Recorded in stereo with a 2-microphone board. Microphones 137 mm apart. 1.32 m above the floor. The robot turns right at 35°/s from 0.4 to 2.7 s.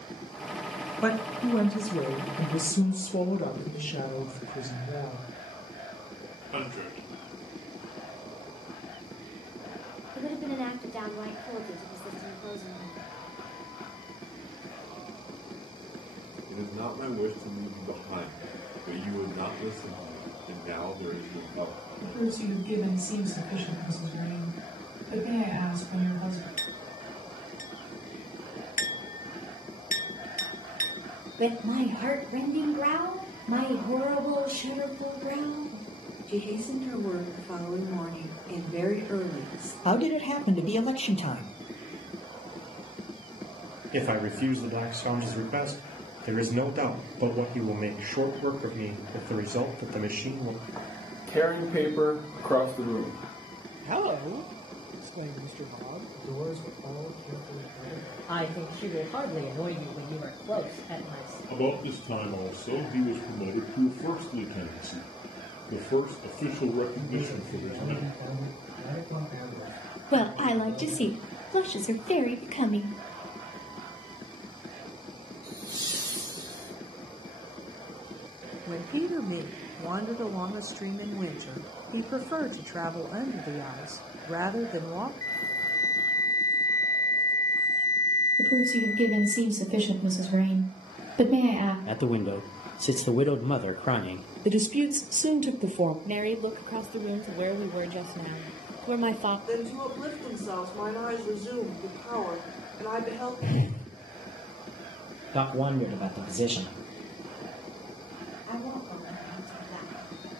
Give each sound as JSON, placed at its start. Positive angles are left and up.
{"t": 1.0, "sound": "a woman speaking", "azimuth_deg": 10, "distance_m": 1.8}
{"t": 6.5, "sound": "a man speaking", "side_deg": -55, "distance_m": 1.6}
{"t": 10.2, "sound": "a woman speaking", "side_deg": 5, "distance_m": 3.5}
{"t": 16.5, "sound": "a man speaking", "side_deg": -70, "distance_m": 2.0}
{"t": 22.0, "sound": "a woman speaking", "side_deg": -65, "distance_m": 4.0}
{"t": 26.6, "sound": "a clink", "side_deg": 70, "distance_m": 0.9}
{"t": 31.4, "sound": "a woman speaking", "side_deg": -75, "distance_m": 2.5}
{"t": 36.3, "sound": "a woman speaking", "side_deg": 10, "distance_m": 2.5}
{"t": 39.9, "sound": "a man speaking", "side_deg": 45, "distance_m": 1.0}
{"t": 43.9, "sound": "a man speaking", "side_deg": -80, "distance_m": 1.6}
{"t": 50.6, "sound": "tearing paper", "side_deg": 15, "distance_m": 1.7}
{"t": 53.9, "sound": "a woman speaking", "side_deg": -60, "distance_m": 0.7}
{"t": 56.1, "sound": "a man speaking", "side_deg": 5, "distance_m": 4.0}
{"t": 58.3, "sound": "a woman speaking", "side_deg": 15, "distance_m": 1.2}
{"t": 61.5, "sound": "a man speaking", "side_deg": 75, "distance_m": 1.3}
{"t": 67.0, "sound": "a man speaking", "side_deg": -65, "distance_m": 4.0}
{"t": 70.1, "sound": "a woman speaking", "side_deg": 50, "distance_m": 1.1}
{"t": 75.4, "sound": "laughter", "side_deg": -25, "distance_m": 2.0}
{"t": 78.7, "sound": "a woman speaking", "side_deg": -20, "distance_m": 0.8}
{"t": 85.2, "sound": "a flute", "side_deg": 20, "distance_m": 0.8}
{"t": 88.4, "sound": "a woman speaking", "side_deg": -55, "distance_m": 2.0}
{"t": 91.9, "sound": "a man speaking", "side_deg": 50, "distance_m": 0.6}
{"t": 94.5, "sound": "a woman speaking", "side_deg": -60, "distance_m": 0.8}
{"t": 96.0, "sound": "a woman speaking", "side_deg": -60, "distance_m": 0.5}
{"t": 99.5, "sound": "a woman speaking", "side_deg": 0, "distance_m": 4.0}
{"t": 103.4, "sound": "a whoosh", "side_deg": 70, "distance_m": 0.7}
{"t": 105.3, "sound": "a man speaking", "side_deg": -45, "distance_m": 1.0}
{"t": 108.5, "sound": "a woman speaking", "side_deg": 50, "distance_m": 3.5}